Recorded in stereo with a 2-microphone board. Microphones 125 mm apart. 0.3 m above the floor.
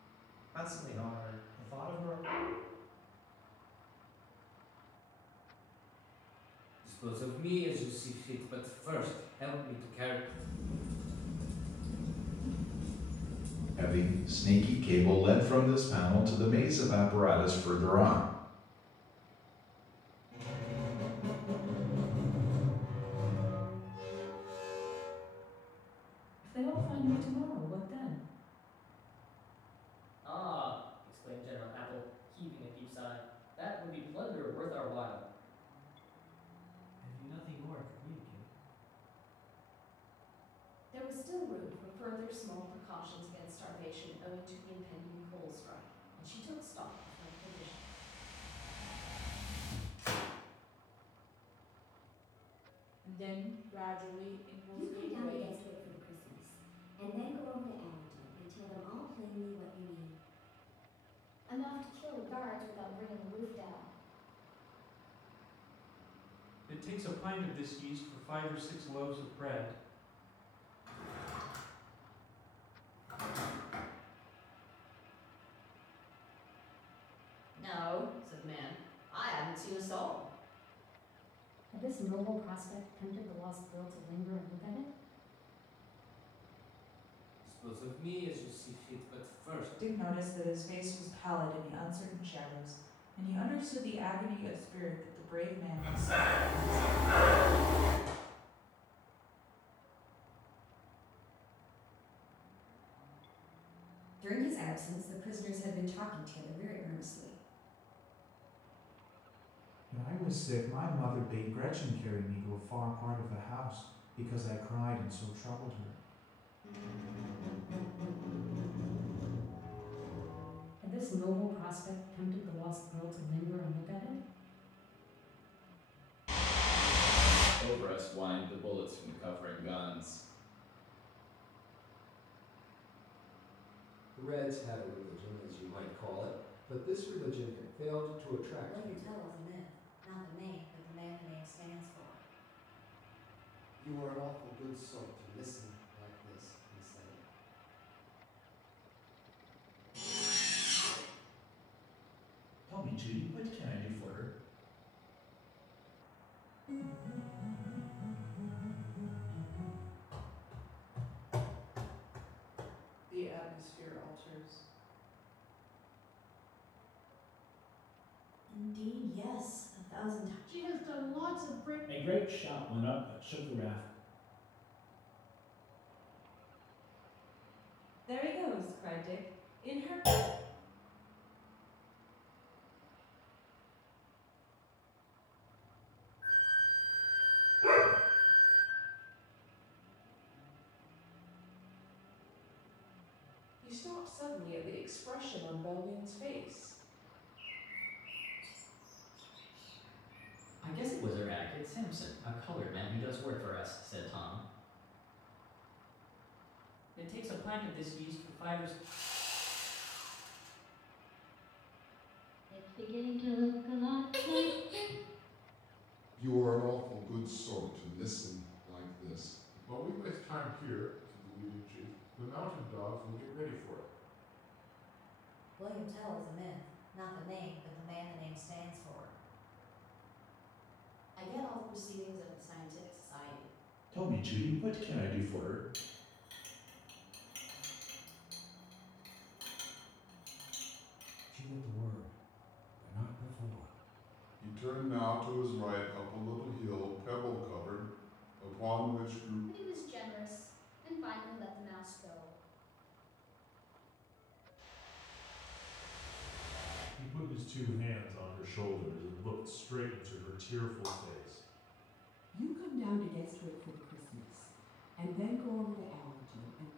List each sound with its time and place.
0.5 s a man speaking: 20° right (ahead or behind), 1.1 m
2.2 s a clunk: 85° right, 1.0 m
6.8 s a man speaking: 20° right (ahead or behind), 0.9 m
10.2 s a crack: 10° right (ahead or behind), 1.2 m
13.8 s a man speaking: 15° right (ahead or behind), 1.5 m
20.3 s a squeak: 60° right (ahead or behind), 1.6 m
26.4 s a woman speaking: 5° left (ahead or behind), 1.0 m
30.2 s a man speaking: 40° left (ahead or behind), 1.4 m
37.0 s a man speaking: 45° right (ahead or behind), 1.7 m
40.9 s a woman speaking: 25° right (ahead or behind), 1.0 m
46.9 s a whoosh: centre (ahead or behind), 1.0 m
50.0 s a gunshot: 20° left (ahead or behind), 0.6 m
53.0 s a woman speaking: 25° left (ahead or behind), 0.9 m
54.7 s a woman speaking: 30° left (ahead or behind), 1.0 m
61.5 s a woman speaking: 35° left (ahead or behind), 1.5 m
66.7 s a man speaking: centre (ahead or behind), 1.0 m
70.9 s a drawer: 35° left (ahead or behind), 0.7 m
77.5 s a man speaking: 5° left (ahead or behind), 1.0 m
81.7 s a woman speaking: 20° left (ahead or behind), 0.9 m
87.4 s a man speaking: 35° right (ahead or behind), 1.2 m
89.8 s a woman speaking: 45° right (ahead or behind), 1.5 m
95.8 s breathing: 5° right (ahead or behind), 0.7 m
98.1 s a gunshot: centre (ahead or behind), 0.6 m
104.2 s a woman speaking: 30° right (ahead or behind), 1.3 m
109.9 s a man speaking: 50° right (ahead or behind), 1.4 m
116.6 s a squeak: 60° left (ahead or behind), 0.6 m
120.8 s a woman speaking: 10° right (ahead or behind), 1.1 m
126.3 s a whoosh: 75° left (ahead or behind), 0.7 m
127.6 s a man speaking: 20° left (ahead or behind), 0.9 m
134.2 s a man speaking: 45° right (ahead or behind), 2.0 m
138.7 s a woman speaking: 20° left (ahead or behind), 1.2 m
143.8 s a man speaking: 30° left (ahead or behind), 1.3 m
149.9 s a zipper: 55° right (ahead or behind), 1.3 m
152.7 s a man speaking: 20° left (ahead or behind), 1.7 m
156.7 s a piano: 55° right (ahead or behind), 1.4 m
160.1 s running footsteps: 55° left (ahead or behind), 1.2 m; by 162.7 s 45° right (ahead or behind), 0.7 m
163.1 s a woman speaking: 20° left (ahead or behind), 1.4 m
168.5 s a woman speaking: 45° right (ahead or behind), 1.5 m
170.5 s a woman speaking: 35° right (ahead or behind), 1.2 m
171.9 s a man speaking: 30° left (ahead or behind), 1.8 m
178.1 s a woman speaking: 20° right (ahead or behind), 1.5 m
180.1 s a clunk: 50° right (ahead or behind), 0.8 m
186.2 s a flute: 30° left (ahead or behind), 0.9 m
187.6 s a dog barking: 45° right (ahead or behind), 1.4 m
193.6 s a woman speaking: 25° right (ahead or behind), 1.3 m
197.4 s a bird: 45° right (ahead or behind), 1.3 m
200.6 s a man speaking: 35° right (ahead or behind), 1.7 m
207.0 s a man speaking: 30° left (ahead or behind), 1.2 m
208.8 s sawing: 40° left (ahead or behind), 0.8 m
212.5 s singing: 10° right (ahead or behind), 0.5 m
214.1 s a giggle: 5° left (ahead or behind), 0.6 m
216.2 s a man speaking: centre (ahead or behind), 1.0 m
219.7 s a man speaking: 45° left (ahead or behind), 2.0 m
225.6 s a woman speaking: 15° right (ahead or behind), 1.4 m
231.2 s a woman speaking: 35° right (ahead or behind), 1.5 m
233.9 s a man speaking: 35° right (ahead or behind), 1.0 m
235.7 s a clink: 35° right (ahead or behind), 0.8 m
241.3 s a man speaking: 45° right (ahead or behind), 1.8 m
244.4 s a man speaking: 10° left (ahead or behind), 1.0 m
249.5 s a woman speaking: 10° left (ahead or behind), 1.0 m
254.6 s a whoosh: 50° left (ahead or behind), 1.1 m
257.0 s a man speaking: 45° left (ahead or behind), 1.9 m
260.9 s a clap: 60° left (ahead or behind), 1.3 m
262.3 s a woman speaking: 45° right (ahead or behind), 1.8 m